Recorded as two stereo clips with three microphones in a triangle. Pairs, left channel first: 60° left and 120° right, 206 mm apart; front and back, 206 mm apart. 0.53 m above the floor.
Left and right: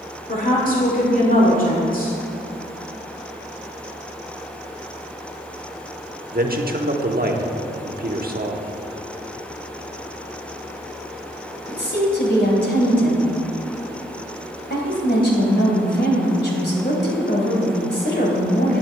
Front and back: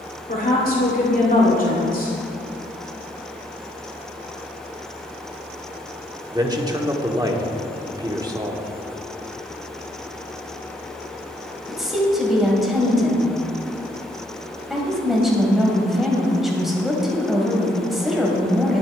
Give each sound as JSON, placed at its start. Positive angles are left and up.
{"t": 0.3, "sound": "a woman speaking", "azimuth_deg": 30, "distance_m": 2.0}
{"t": 6.3, "sound": "a man speaking", "azimuth_deg": -115, "distance_m": 1.1}
{"t": 11.7, "sound": "a woman speaking", "azimuth_deg": 90, "distance_m": 2.5}